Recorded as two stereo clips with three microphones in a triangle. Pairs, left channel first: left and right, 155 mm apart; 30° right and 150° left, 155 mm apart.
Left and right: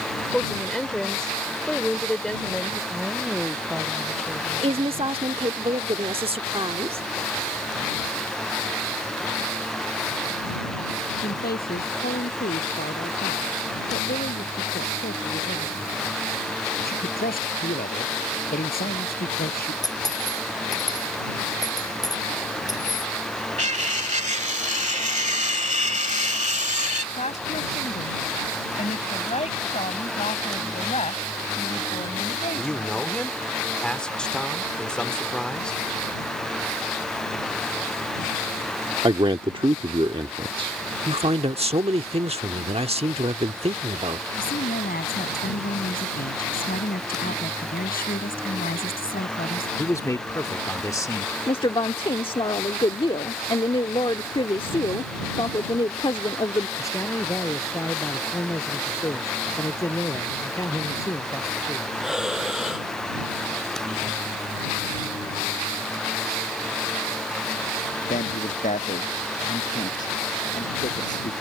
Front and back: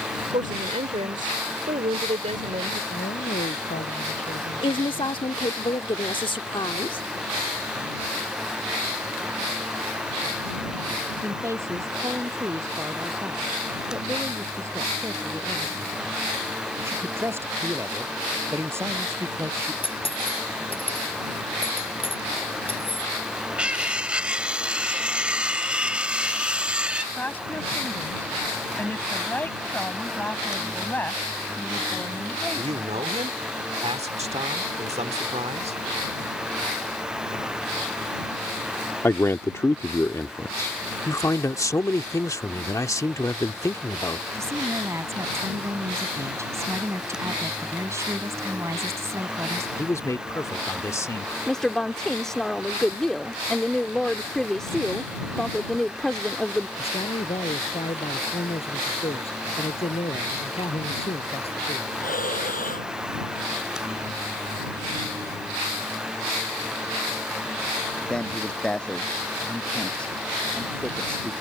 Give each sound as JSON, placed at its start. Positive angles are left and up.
{"t": 0.3, "sound": "a woman speaking", "azimuth_deg": 175}
{"t": 2.9, "sound": "a woman speaking", "azimuth_deg": 0}
{"t": 4.6, "sound": "a woman speaking", "azimuth_deg": -65}
{"t": 11.2, "sound": "a woman speaking", "azimuth_deg": 80}
{"t": 16.9, "sound": "a man speaking", "azimuth_deg": 75}
{"t": 19.8, "sound": "cutlery clinking", "azimuth_deg": 25}
{"t": 23.6, "sound": "cutlery clinking", "azimuth_deg": -125}
{"t": 27.1, "sound": "a woman speaking", "azimuth_deg": 50}
{"t": 32.5, "sound": "a man speaking", "azimuth_deg": 170}
{"t": 39.0, "sound": "a man speaking", "azimuth_deg": -90}
{"t": 41.1, "sound": "a man speaking", "azimuth_deg": -90}
{"t": 44.3, "sound": "a woman speaking", "azimuth_deg": 80}
{"t": 49.8, "sound": "a man speaking", "azimuth_deg": 30}
{"t": 51.5, "sound": "a woman speaking", "azimuth_deg": 55}
{"t": 56.8, "sound": "a man speaking", "azimuth_deg": 20}
{"t": 62.0, "sound": "breathing", "azimuth_deg": -5}
{"t": 68.1, "sound": "a man speaking", "azimuth_deg": 55}